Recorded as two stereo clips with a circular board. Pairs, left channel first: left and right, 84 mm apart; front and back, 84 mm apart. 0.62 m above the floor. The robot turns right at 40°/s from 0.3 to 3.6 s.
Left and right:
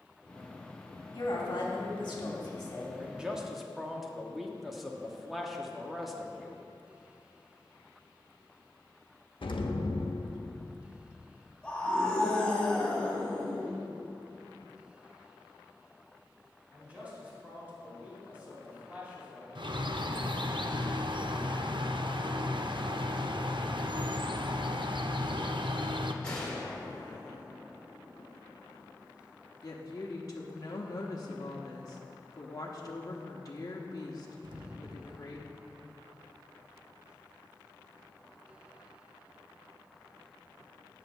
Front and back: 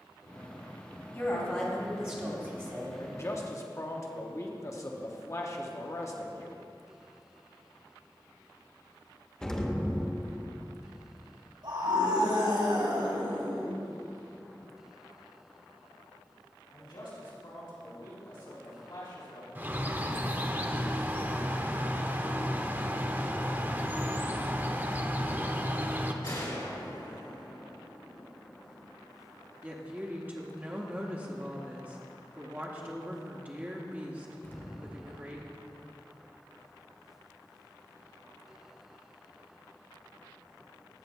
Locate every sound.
1.1 s a woman speaking: 70° left, 3 m; by 2.9 s 140° left, 3 m
3.0 s a man speaking: 25° right, 1.0 m; by 6.6 s 5° right, 1.0 m
9.4 s an explosion: 80° left, 0.7 m
11.6 s a scream: 170° left, 3.5 m
16.7 s a man speaking: 20° right, 3.5 m
19.6 s a bird: 110° right, 0.5 m
26.2 s a gunshot: 15° left, 2.5 m
29.6 s a woman speaking: 115° left, 0.9 m
34.4 s an explosion: 65° right, 0.9 m